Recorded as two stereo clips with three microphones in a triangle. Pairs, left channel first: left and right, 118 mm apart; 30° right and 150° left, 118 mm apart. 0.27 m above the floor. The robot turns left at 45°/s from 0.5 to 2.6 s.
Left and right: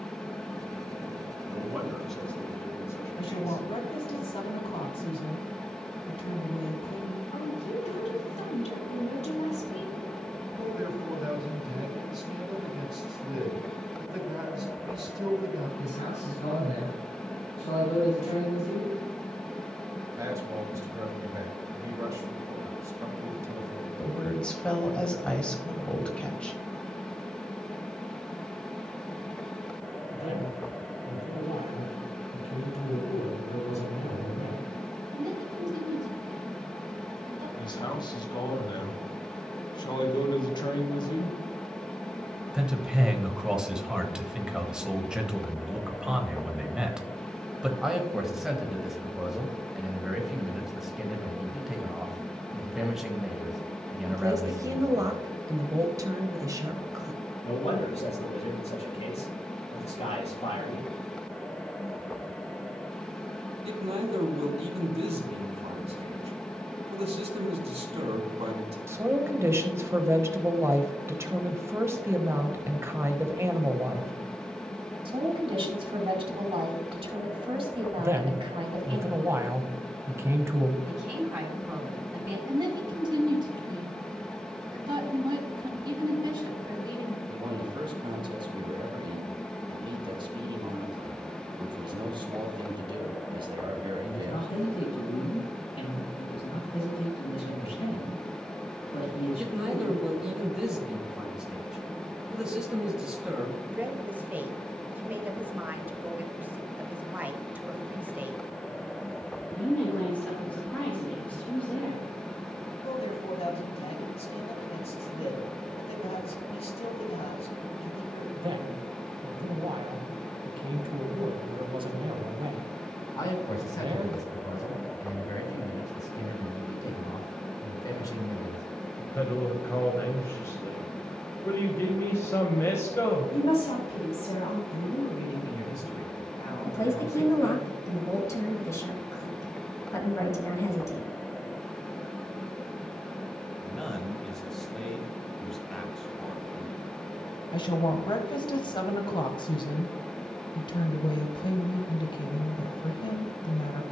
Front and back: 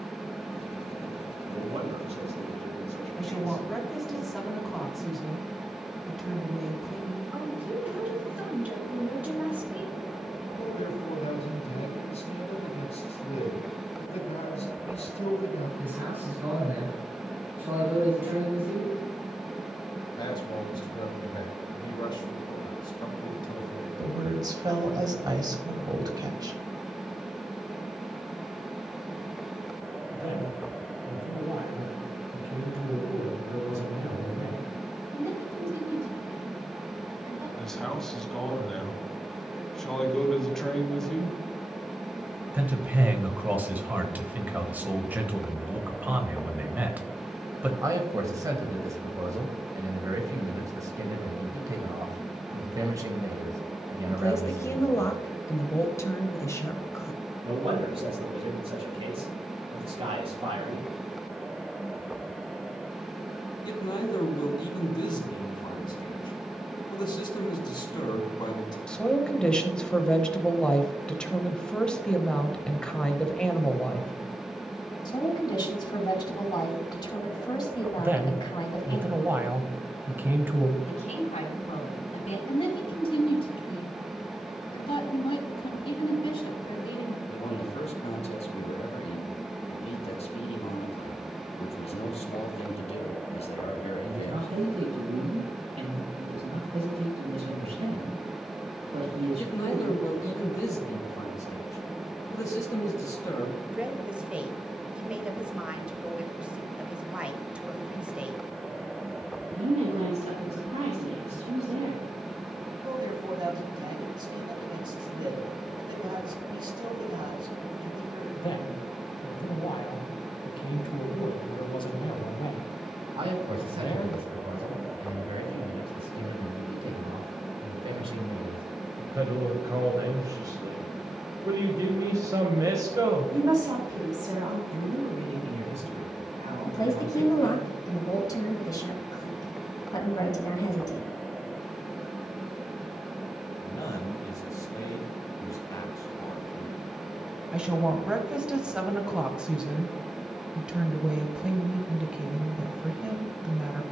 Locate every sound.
1.5 s a man speaking: 155° right, 2.5 m; by 4.2 s 155° left, 2.5 m
3.2 s a woman speaking: 60° left, 2.5 m
7.3 s a woman speaking: 75° left, 3 m
10.6 s a man speaking: 40° right, 3 m
15.8 s a man speaking: 80° left, 4 m
20.2 s a man speaking: 45° right, 1.6 m
24.0 s a woman speaking: 160° left, 1.5 m
30.1 s a man speaking: 85° left, 4 m
35.1 s a woman speaking: 140° right, 3 m
37.6 s a man speaking: 55° left, 1.4 m
42.5 s a man speaking: 165° right, 1.1 m
47.8 s a man speaking: 175° right, 1.2 m
54.1 s a woman speaking: 65° right, 1.0 m
57.4 s a man speaking: 115° left, 4 m
63.6 s a man speaking: 75° right, 2 m
68.9 s a woman speaking: 100° right, 1.0 m
75.0 s a woman speaking: 70° right, 2.5 m
78.0 s a man speaking: 145° right, 1.1 m
80.8 s a woman speaking: 30° right, 3.5 m
82.5 s a woman speaking: 50° right, 2.5 m
87.3 s a man speaking: 45° right, 1.8 m
94.0 s a man speaking: 120° left, 2.5 m
99.4 s a man speaking: 15° right, 1.5 m
103.7 s a woman speaking: 140° right, 0.9 m
109.5 s a woman speaking: 165° left, 3 m
112.8 s a man speaking: 105° left, 1.9 m
118.4 s a man speaking: 65° right, 1.4 m
123.2 s a man speaking: 140° left, 2.5 m
129.0 s a man speaking: 130° left, 1.1 m
133.3 s a woman speaking: 100° left, 2 m
134.7 s a man speaking: 145° left, 4.5 m
136.7 s a woman speaking: 25° left, 2 m
143.6 s a man speaking: 5° left, 1.8 m
147.5 s a woman speaking: 70° left, 1.1 m